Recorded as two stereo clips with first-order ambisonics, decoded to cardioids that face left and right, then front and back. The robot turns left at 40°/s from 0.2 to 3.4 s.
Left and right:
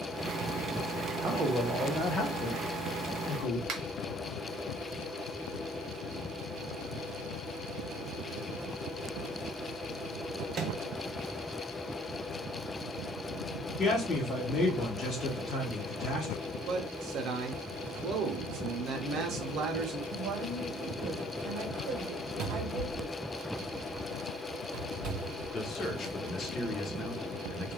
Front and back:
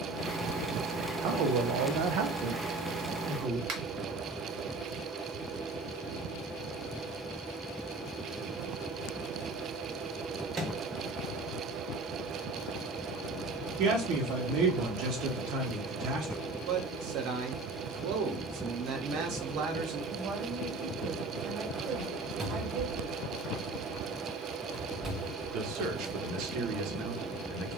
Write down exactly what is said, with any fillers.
I will avoid that happening. He asked me if I'd made one just at the time of the catastrophe. But, said I, clothes and that mass of ladders and why didn't you do it? And I could. I did. The search for the mysterious mountain and the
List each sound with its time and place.
1.2 s a man speaking: 150° right, 0.7 m; by 3.6 s 120° left, 0.7 m
3.7 s a finger snap: 135° right, 1.0 m
10.6 s a microwave: 130° right, 0.6 m
13.8 s a man speaking: 155° left, 0.6 m
16.7 s a man speaking: 145° right, 0.8 m
20.1 s a woman speaking: 130° right, 0.9 m
22.4 s a cupboard door: 120° right, 0.8 m
25.5 s a man speaking: 155° left, 0.6 m